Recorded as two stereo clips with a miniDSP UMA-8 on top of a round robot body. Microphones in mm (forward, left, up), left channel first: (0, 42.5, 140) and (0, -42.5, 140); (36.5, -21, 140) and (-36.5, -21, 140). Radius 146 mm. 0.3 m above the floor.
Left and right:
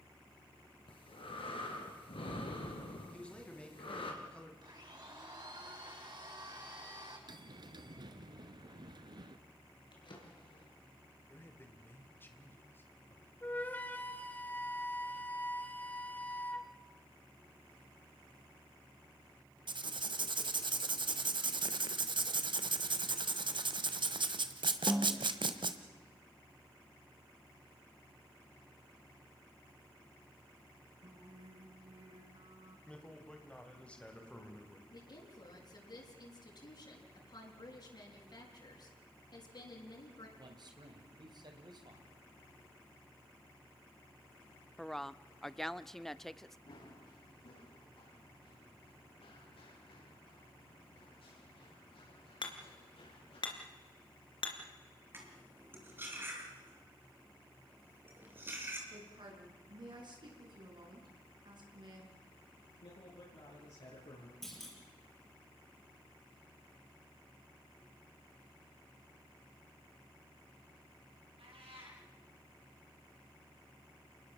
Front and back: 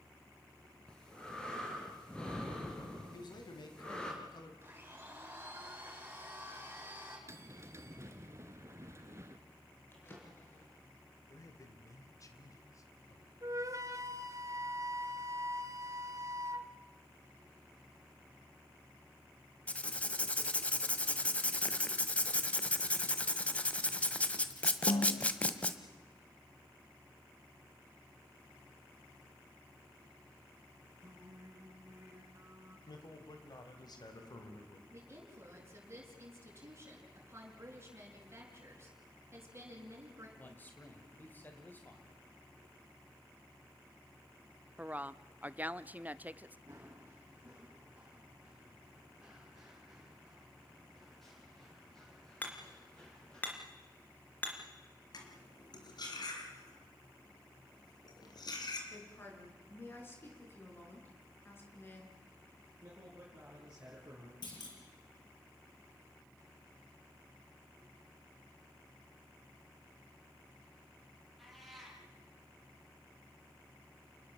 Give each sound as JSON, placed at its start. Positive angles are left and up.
{"t": 0.9, "sound": "breathing", "azimuth_deg": 80, "distance_m": 4.0}
{"t": 3.1, "sound": "a man speaking", "azimuth_deg": 15, "distance_m": 3.5}
{"t": 4.6, "sound": "a blender", "azimuth_deg": -125, "distance_m": 7.5}
{"t": 7.3, "sound": "a bell", "azimuth_deg": -125, "distance_m": 1.3}
{"t": 9.9, "sound": "a drawer", "azimuth_deg": 60, "distance_m": 4.5}
{"t": 11.3, "sound": "a man speaking", "azimuth_deg": 30, "distance_m": 2.0}
{"t": 13.4, "sound": "a flute", "azimuth_deg": 155, "distance_m": 1.7}
{"t": 19.7, "sound": "writing", "azimuth_deg": -70, "distance_m": 1.6}
{"t": 24.9, "sound": "a snare drum", "azimuth_deg": -5, "distance_m": 1.0}
{"t": 31.0, "sound": "singing", "azimuth_deg": -130, "distance_m": 3.5}
{"t": 32.9, "sound": "a man speaking", "azimuth_deg": 15, "distance_m": 3.0}
{"t": 34.9, "sound": "a woman speaking", "azimuth_deg": 125, "distance_m": 6.0}
{"t": 40.4, "sound": "a man speaking", "azimuth_deg": -65, "distance_m": 2.5}
{"t": 44.8, "sound": "a woman speaking", "azimuth_deg": 170, "distance_m": 0.9}
{"t": 46.7, "sound": "running footsteps", "azimuth_deg": 115, "distance_m": 5.0}
{"t": 52.4, "sound": "hammering", "azimuth_deg": 65, "distance_m": 3.0}
{"t": 55.1, "sound": "cutlery clinking", "azimuth_deg": -25, "distance_m": 4.0}
{"t": 58.9, "sound": "a woman speaking", "azimuth_deg": -60, "distance_m": 6.0}
{"t": 62.8, "sound": "a man speaking", "azimuth_deg": 110, "distance_m": 5.0}
{"t": 64.4, "sound": "a clunk", "azimuth_deg": 5, "distance_m": 6.5}
{"t": 71.4, "sound": "a cat meowing", "azimuth_deg": -90, "distance_m": 5.5}